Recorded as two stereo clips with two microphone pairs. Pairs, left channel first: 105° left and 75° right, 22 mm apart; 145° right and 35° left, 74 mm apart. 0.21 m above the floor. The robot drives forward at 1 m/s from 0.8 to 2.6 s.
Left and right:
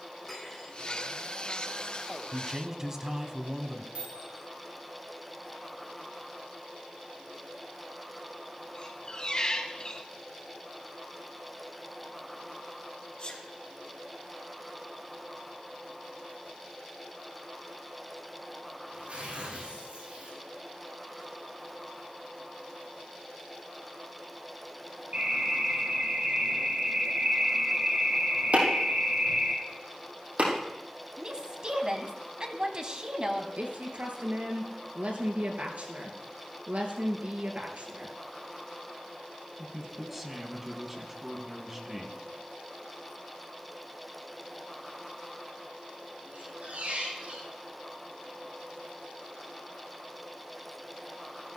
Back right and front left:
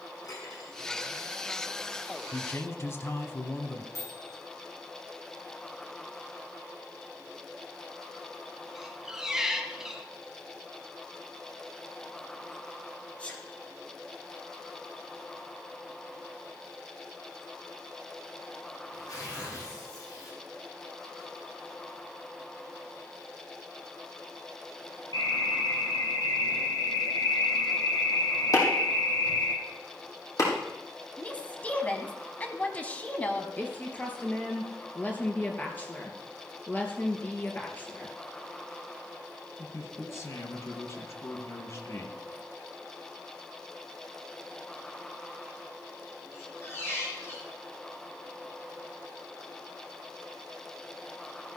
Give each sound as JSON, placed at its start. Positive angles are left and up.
{"t": 0.2, "sound": "cutlery clinking", "azimuth_deg": 180, "distance_m": 5.0}
{"t": 2.3, "sound": "a man speaking", "azimuth_deg": -115, "distance_m": 1.2}
{"t": 4.0, "sound": "a microwave", "azimuth_deg": -100, "distance_m": 3.5}
{"t": 8.8, "sound": "a squeak", "azimuth_deg": 110, "distance_m": 1.2}
{"t": 13.2, "sound": "a sneeze", "azimuth_deg": 140, "distance_m": 4.0}
{"t": 18.9, "sound": "tearing paper", "azimuth_deg": -115, "distance_m": 7.0}
{"t": 25.1, "sound": "an alarm", "azimuth_deg": -115, "distance_m": 7.5}
{"t": 28.5, "sound": "chopping", "azimuth_deg": -110, "distance_m": 6.0}
{"t": 31.2, "sound": "a woman speaking", "azimuth_deg": -95, "distance_m": 1.4}
{"t": 33.6, "sound": "a woman speaking", "azimuth_deg": -85, "distance_m": 3.0}
{"t": 39.6, "sound": "a man speaking", "azimuth_deg": -155, "distance_m": 2.0}
{"t": 46.3, "sound": "a squeak", "azimuth_deg": -95, "distance_m": 3.5}